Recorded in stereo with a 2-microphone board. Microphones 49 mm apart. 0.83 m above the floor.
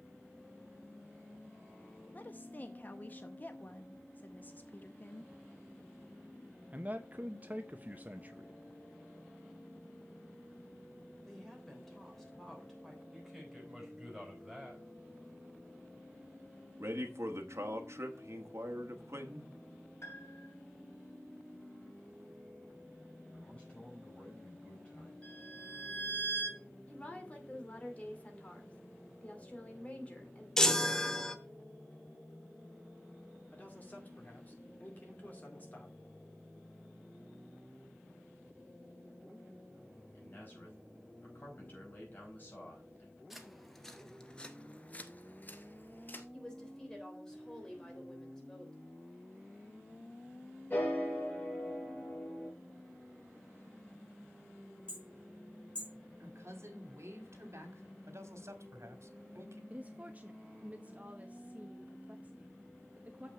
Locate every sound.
2.1 s a woman speaking: 35° left (ahead or behind), 0.7 m
6.7 s a man speaking: 30° right (ahead or behind), 0.6 m
11.3 s a woman speaking: 5° left (ahead or behind), 3.5 m
13.1 s a man speaking: centre (ahead or behind), 6 m
16.8 s a man speaking: 65° right (ahead or behind), 1.2 m
20.0 s a piano: 60° left (ahead or behind), 2.5 m
23.3 s a man speaking: 20° left (ahead or behind), 5.5 m
25.2 s a violin: 25° left (ahead or behind), 3 m
26.9 s a woman speaking: 30° left (ahead or behind), 2 m
30.6 s a chime: 15° left (ahead or behind), 0.7 m
33.5 s a man speaking: 35° left (ahead or behind), 2.5 m
40.1 s a man speaking: 40° left (ahead or behind), 4.5 m
43.3 s footsteps: 5° right (ahead or behind), 1.1 m; by 46.2 s 40° left (ahead or behind), 1.3 m
46.3 s a woman speaking: 15° left (ahead or behind), 3 m
50.7 s a piano: 35° left (ahead or behind), 5 m
54.9 s hammering: 20° left (ahead or behind), 5.5 m
56.2 s a woman speaking: 60° right (ahead or behind), 3 m
58.0 s a man speaking: 75° right (ahead or behind), 1.8 m
59.7 s a woman speaking: 30° right (ahead or behind), 0.7 m